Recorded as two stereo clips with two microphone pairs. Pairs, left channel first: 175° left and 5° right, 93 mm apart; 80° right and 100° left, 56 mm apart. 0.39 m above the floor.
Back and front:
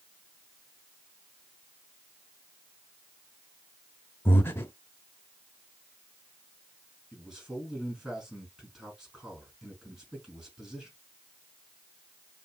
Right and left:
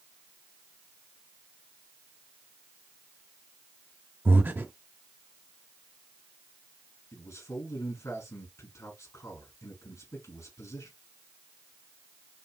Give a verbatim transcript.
It was folded and fastened to Top's car in a conspicuous position.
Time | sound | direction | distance
4.2 | breathing | 120° left | 0.9 m
7.1 | a man speaking | 85° right | 4 m